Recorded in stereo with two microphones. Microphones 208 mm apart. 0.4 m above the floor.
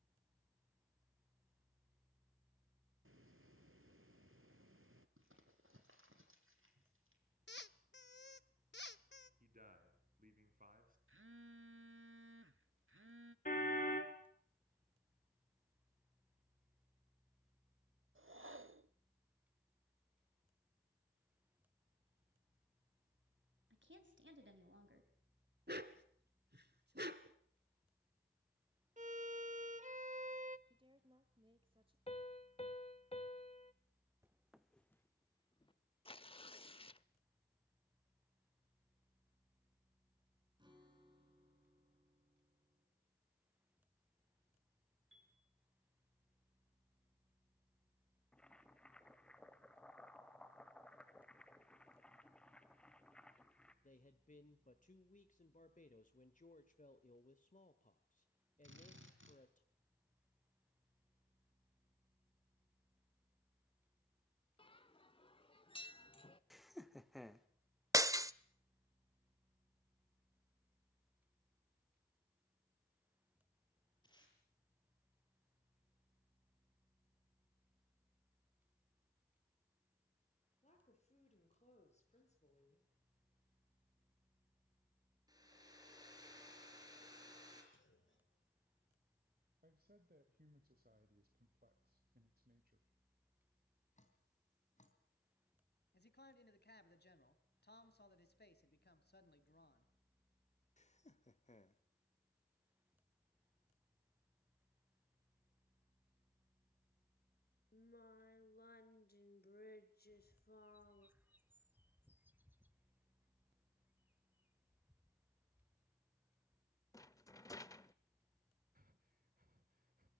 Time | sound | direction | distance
3.0 | a hiss | 75° right (ahead or behind) | 1.5 m
5.2 | crumpling | 70° right (ahead or behind) | 3 m
7.5 | a squeak | 55° left (ahead or behind) | 0.7 m
9.4 | a man speaking | 40° right (ahead or behind) | 4 m
11.1 | a phone buzzing | 70° right (ahead or behind) | 0.8 m
13.4 | a car horn | 40° left (ahead or behind) | 2.5 m
18.1 | a whoosh | 70° right (ahead or behind) | 0.7 m
23.7 | a woman speaking | 60° right (ahead or behind) | 3 m
25.7 | a dog barking | 50° right (ahead or behind) | 1.3 m
29.0 | a violin | 35° right (ahead or behind) | 1.0 m
30.7 | a woman speaking | 25° right (ahead or behind) | 1.5 m
32.1 | a piano | 30° left (ahead or behind) | 0.7 m
34.2 | footsteps | 15° right (ahead or behind) | 1.4 m
36.0 | tearing paper | 25° left (ahead or behind) | 0.6 m
40.6 | a guitar | 20° right (ahead or behind) | 5 m
45.1 | a piano | 75° right (ahead or behind) | 7 m
48.3 | boiling | 5° left (ahead or behind) | 1.5 m
53.8 | a man speaking | 35° left (ahead or behind) | 1.4 m
58.6 | a drill | 70° right (ahead or behind) | 4 m
64.6 | a bell | 25° left (ahead or behind) | 0.8 m
66.5 | laughter | centre (ahead or behind) | 0.9 m
67.9 | breaking glass | 15° right (ahead or behind) | 0.6 m
74.0 | tape being pulled | 20° left (ahead or behind) | 7 m
80.6 | a woman speaking | 30° left (ahead or behind) | 8 m
85.3 | a hair dryer | 20° right (ahead or behind) | 5.5 m
87.7 | a clunk | 65° left (ahead or behind) | 3.5 m
89.6 | a man speaking | 45° right (ahead or behind) | 1.7 m
94.0 | dripping | 35° left (ahead or behind) | 3.5 m
95.9 | a man speaking | 50° left (ahead or behind) | 2.5 m
100.8 | laughter | 35° left (ahead or behind) | 1.1 m
107.7 | singing | 45° left (ahead or behind) | 1.9 m
110.1 | a bird | 10° right (ahead or behind) | 0.5 m
116.9 | a rattle | 15° left (ahead or behind) | 0.6 m
118.8 | breathing | 40° right (ahead or behind) | 1.2 m